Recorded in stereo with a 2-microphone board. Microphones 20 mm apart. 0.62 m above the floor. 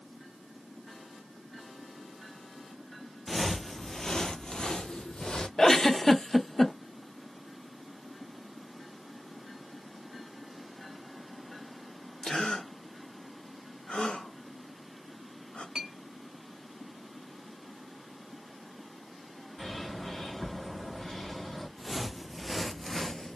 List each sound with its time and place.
3.3 s footsteps: 5° left (ahead or behind), 0.7 m; by 5.5 s 55° left (ahead or behind), 1.1 m
5.6 s a giggle: 30° left (ahead or behind), 0.6 m
12.2 s a gasp: 60° left (ahead or behind), 0.9 m
15.8 s a clink: 45° right (ahead or behind), 1.3 m
19.6 s a bird: 35° left (ahead or behind), 1.7 m
21.8 s footsteps: 10° right (ahead or behind), 1.2 m; by 23.4 s 40° left (ahead or behind), 0.7 m